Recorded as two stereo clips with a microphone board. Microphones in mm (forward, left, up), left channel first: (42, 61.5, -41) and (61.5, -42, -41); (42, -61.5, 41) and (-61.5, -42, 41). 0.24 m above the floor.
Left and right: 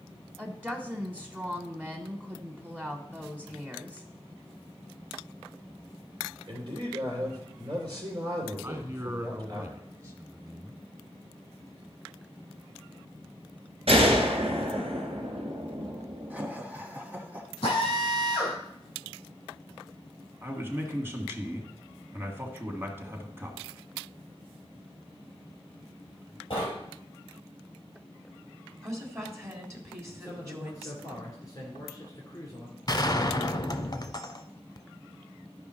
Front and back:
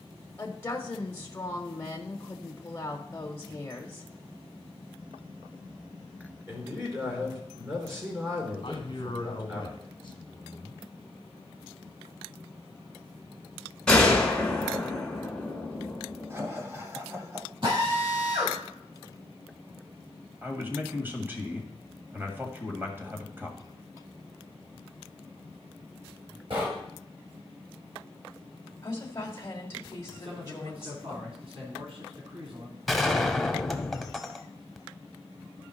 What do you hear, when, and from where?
0.4 s a woman speaking: 30° right, 1.0 m
6.5 s a man speaking: 125° right, 3 m
8.6 s a man speaking: 35° right, 1.8 m
13.9 s a gunshot: 95° right, 1.6 m
16.3 s laughter: 140° right, 1.5 m
17.6 s a drill: 135° left, 5 m
20.4 s a man speaking: 130° right, 1.6 m
26.5 s knocking: 135° left, 3.5 m
28.8 s a woman speaking: 50° right, 1.6 m
30.2 s a man speaking: 150° left, 2.5 m
32.9 s a gunshot: 80° left, 0.7 m